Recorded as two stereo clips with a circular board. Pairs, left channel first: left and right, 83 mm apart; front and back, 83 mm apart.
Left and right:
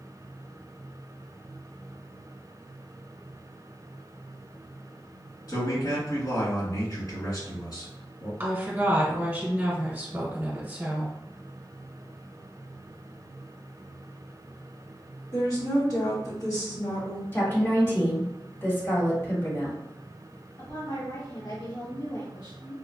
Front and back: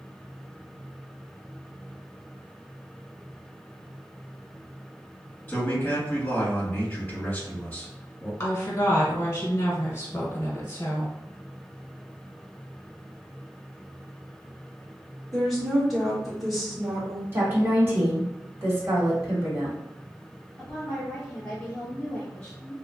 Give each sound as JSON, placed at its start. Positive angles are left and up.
{"t": 5.5, "sound": "a man speaking", "azimuth_deg": 70, "distance_m": 1.9}
{"t": 8.4, "sound": "a woman speaking", "azimuth_deg": -35, "distance_m": 1.2}
{"t": 15.3, "sound": "a woman speaking", "azimuth_deg": 90, "distance_m": 1.6}
{"t": 17.3, "sound": "a woman speaking", "azimuth_deg": 135, "distance_m": 1.7}
{"t": 20.6, "sound": "a woman speaking", "azimuth_deg": 75, "distance_m": 1.6}